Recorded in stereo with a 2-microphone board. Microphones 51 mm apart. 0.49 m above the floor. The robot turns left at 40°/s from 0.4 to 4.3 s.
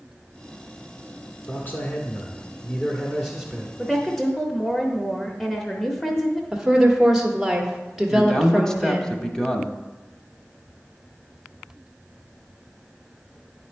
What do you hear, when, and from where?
1.5 s a man speaking: 85° left, 0.9 m; by 3.7 s 5° right, 0.9 m
3.8 s a woman speaking: 5° left (ahead or behind), 0.7 m; by 6.4 s 10° left (ahead or behind), 0.7 m
6.5 s a woman speaking: 5° right (ahead or behind), 1.2 m
8.1 s a man speaking: 10° left (ahead or behind), 0.8 m